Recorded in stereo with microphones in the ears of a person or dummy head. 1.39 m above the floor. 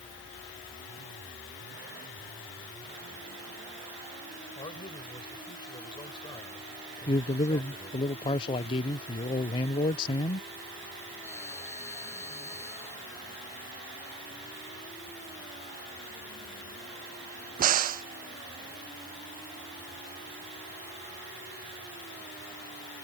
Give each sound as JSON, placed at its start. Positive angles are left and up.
{"t": 4.5, "sound": "a man speaking", "side_deg": 25}
{"t": 7.1, "sound": "a man speaking", "side_deg": 30}
{"t": 11.2, "sound": "breathing", "side_deg": 15}
{"t": 17.6, "sound": "a crack", "side_deg": -45}